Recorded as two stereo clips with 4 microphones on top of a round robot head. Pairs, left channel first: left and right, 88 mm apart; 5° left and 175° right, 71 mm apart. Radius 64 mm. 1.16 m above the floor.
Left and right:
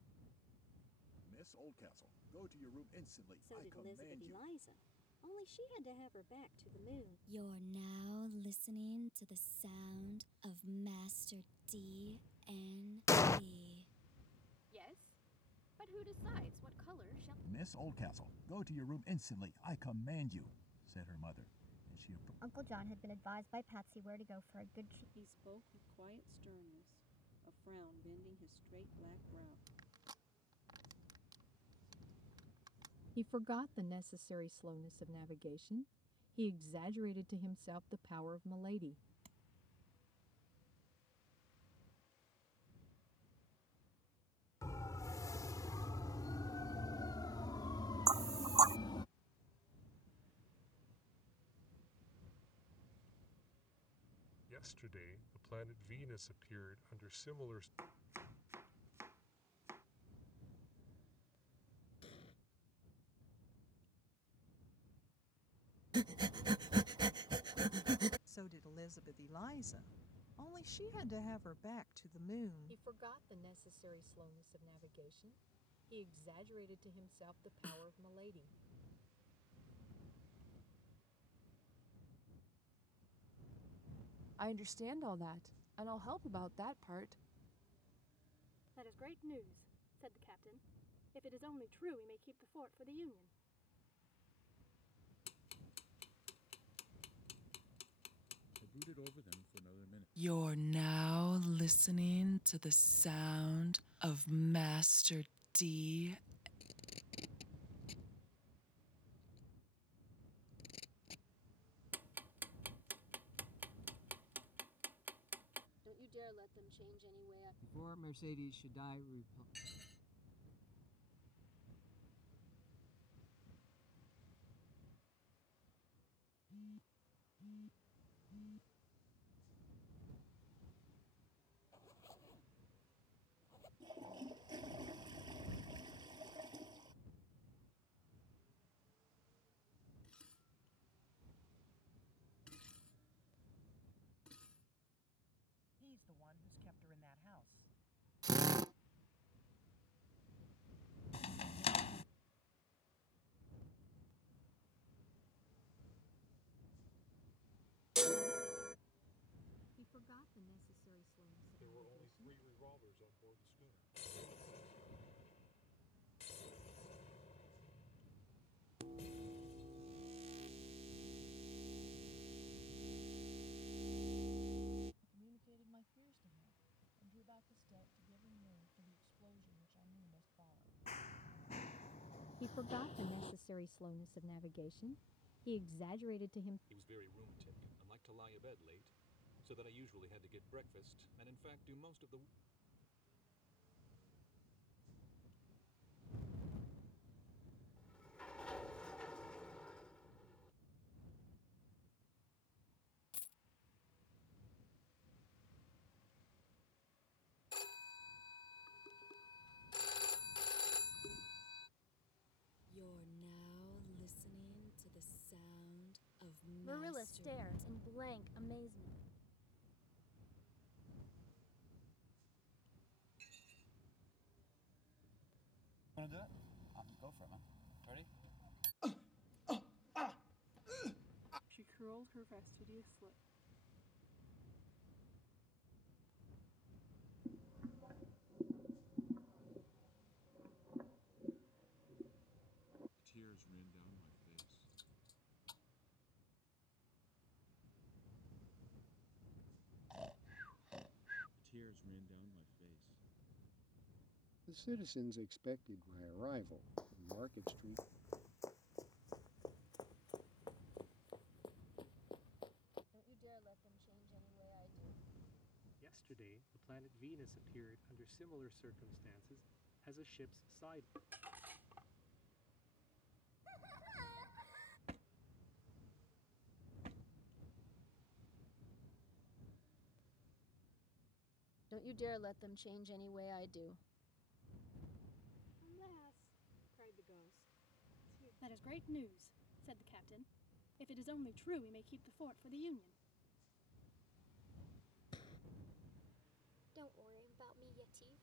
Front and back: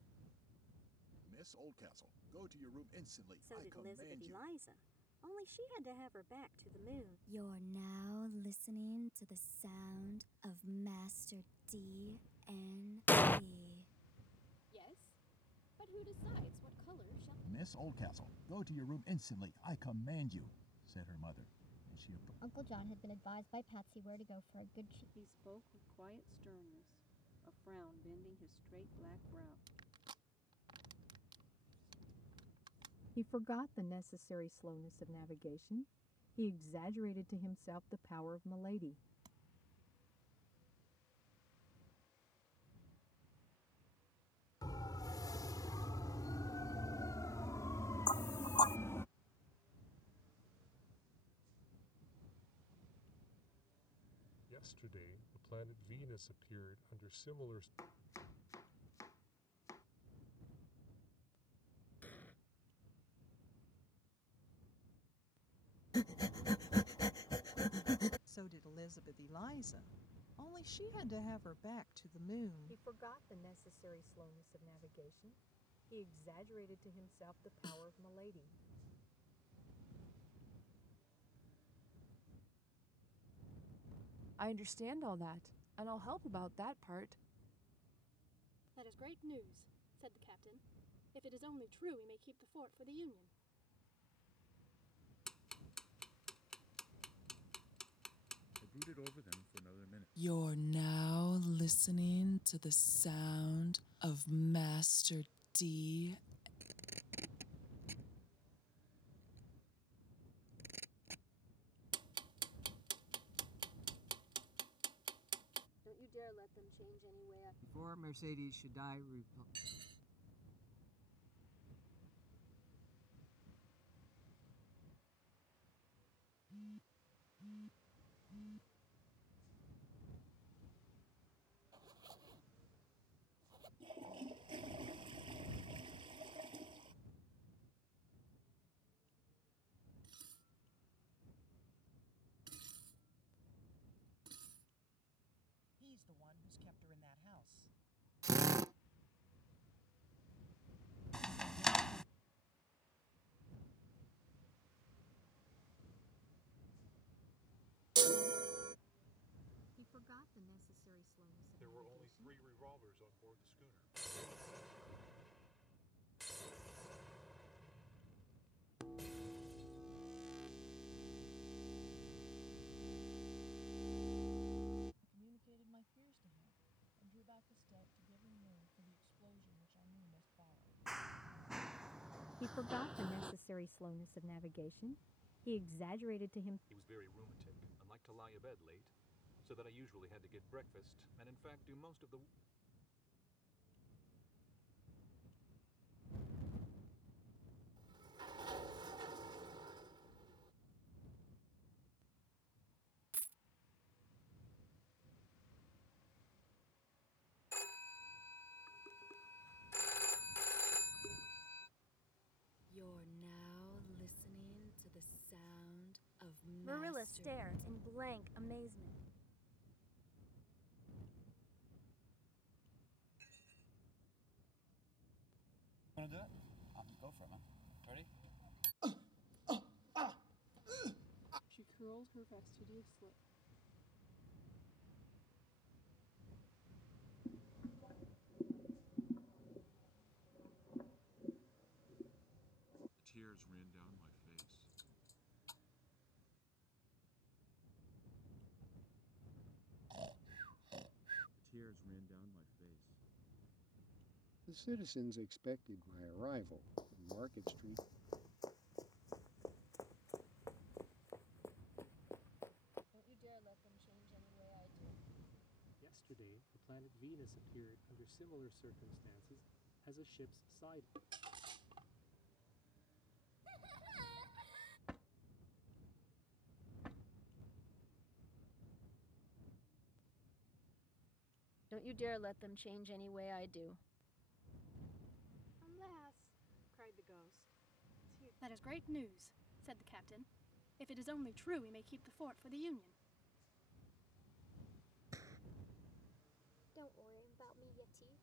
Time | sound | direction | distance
1.2 | a man speaking | 155° left | ?
3.4 | a woman speaking | 125° left | ?
7.3 | a woman speaking | 115° right | ?
13.1 | an explosion | 55° left | ?
14.7 | a woman speaking | 15° right | ?
17.4 | a man speaking | 35° left | ?
22.4 | a woman speaking | 25° right | ?
25.1 | a woman speaking | 90° right | ?
29.7 | crushing | 145° right | ?
33.2 | a woman speaking | 55° right | ?
39.2 | tapping | 125° right | ?
44.6 | a siren | 35° left | ?
48.1 | knocking | 40° right | ?
54.5 | a man speaking | straight ahead | ?
57.8 | chopping | 35° right | ?
62.0 | an explosion | 70° left | ?
65.9 | breathing | 50° right | ?
68.3 | a woman speaking | 35° left | ?
72.7 | a woman speaking | 60° right | ?
77.6 | a snare drum | 15° left | ?
84.4 | a woman speaking | 135° right | ?
88.8 | a woman speaking | 165° right | ?
95.3 | ticking | 90° left | ?
98.6 | a man speaking | 70° left | ?
100.2 | a woman speaking | 10° right | ?
106.6 | tape being pulled | 125° left | ?
111.9 | ticking | 165° right | ?
115.8 | a woman speaking | 60° right | ?
117.6 | a man speaking | 140° left | ?
119.5 | dishes clattering | straight behind | ?
126.5 | a phone buzzing | 90° left | ?
131.7 | a zipper | 155° left | ?
133.8 | a toilet flushing | 145° right | ?
140.0 | dishes clattering | 170° left | ?
145.8 | a man speaking | 165° right | ?
148.2 | a drill | 135° right | ?
151.1 | a crack | 85° left | ?
157.9 | a chime | 175° right | ?
159.8 | a woman speaking | 150° left | ?
161.6 | a man speaking | 110° left | ?
163.9 | an explosion | 95° left | ?
168.8 | a microwave | 90° right | ?
175.0 | a woman speaking | 140° right | ?
180.9 | running footsteps | 100° left | ?
182.4 | a woman speaking | 65° left | ?
186.7 | a man speaking | 90° right | ?
197.8 | a sliding door | 170° left | ?
203.1 | a dropped coin | 130° left | ?
207.5 | a phone ringing | 60° left | ?
212.7 | a woman speaking | 75° left | ?
216.6 | a woman speaking | 135° left | ?
223.2 | dishes clattering | 105° right | ?
226.0 | a bicycle bell | 140° right | ?
228.8 | a shout | straight behind | ?
231.5 | a woman speaking | 25° right | ?
237.2 | boiling | 35° right | ?
243.0 | a man speaking | 85° left | ?
244.4 | a splash | 45° left | ?
249.9 | snoring | 175° right | ?
251.4 | a man speaking | 110° right | ?
254.5 | a man speaking | 135° right | ?
256.8 | running footsteps | 10° left | ?
262.9 | a woman speaking | 145° right | ?
265.8 | a man speaking | 10° left | ?
270.9 | crumpling | 165° right | ?
273.5 | laughter | 155° right | ?
274.9 | a drawer | 90° right | ?
281.7 | a woman speaking | 70° left | ?
285.6 | a woman speaking | 105° left | ?
288.4 | a woman speaking | 95° left | ?
295.1 | a gunshot | 140° left | ?
296.8 | a woman speaking | 55° right | ?